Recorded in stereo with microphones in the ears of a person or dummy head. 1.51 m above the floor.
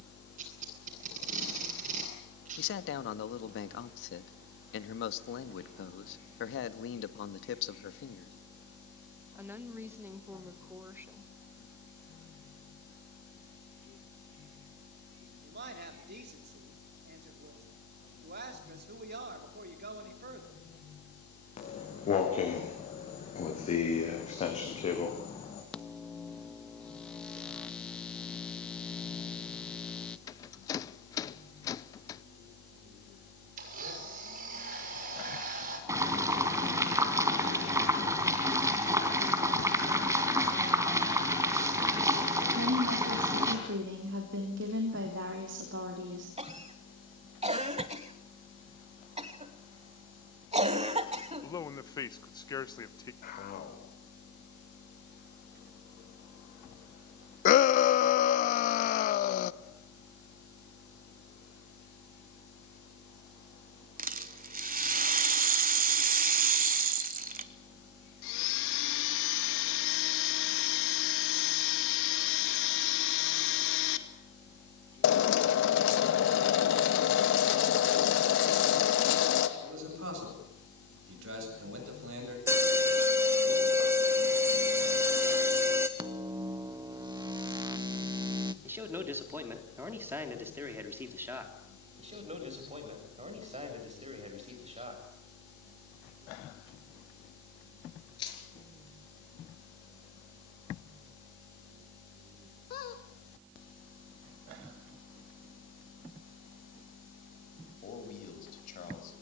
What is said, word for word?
She sat down on the little bank opposite, in her most languid pose, her head leaned upon the tips of her fingers. An unreasoning form of coercion. You might have the decency, answered Wilson, to ask us who we are before you go any further. Walking with the uh, extension cable. Authorities. The blow in the face could scarcely have taken how. No disappointment, nor any sign that his theory had received the shock. He showed no disappointment, nor any sign that his theory had received the shock. Four wheels to Charles.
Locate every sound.
0.4 s tape being pulled: 45° right (ahead or behind), 10 m
2.6 s a man speaking: 65° left (ahead or behind), 1.8 m
9.3 s a woman speaking: 10° right (ahead or behind), 1.5 m
15.4 s a man speaking: 50° right (ahead or behind), 3.5 m
21.6 s footsteps: 40° left (ahead or behind), 7 m; by 25.6 s 35° left (ahead or behind), 5 m
25.7 s a microwave: 5° left (ahead or behind), 1.1 m
30.3 s a rattle: 20° left (ahead or behind), 0.9 m
33.6 s a blender: 50° right (ahead or behind), 6 m
35.9 s boiling: 15° right (ahead or behind), 3 m
42.5 s a woman speaking: 65° right (ahead or behind), 3.5 m
46.4 s a cough: 30° right (ahead or behind), 2.5 m
51.3 s a man speaking: 25° left (ahead or behind), 1.1 m
53.2 s a man speaking: 55° left (ahead or behind), 4.5 m
57.5 s a shout: 45° left (ahead or behind), 0.8 m
64.0 s a rattle: 40° right (ahead or behind), 0.9 m
68.2 s a blender: 70° left (ahead or behind), 2.5 m
75.0 s a drill: 70° left (ahead or behind), 2.5 m
79.6 s a man speaking: 75° right (ahead or behind), 8.5 m
82.5 s an alarm: 10° right (ahead or behind), 1.5 m
86.0 s a microwave: 20° right (ahead or behind), 0.8 m
88.6 s a man speaking: 15° right (ahead or behind), 3.5 m
92.0 s a man speaking: 35° right (ahead or behind), 7 m
98.2 s crushing: 25° left (ahead or behind), 6.5 m
102.7 s a squeak: 50° left (ahead or behind), 2.5 m
107.8 s a man speaking: 45° left (ahead or behind), 8 m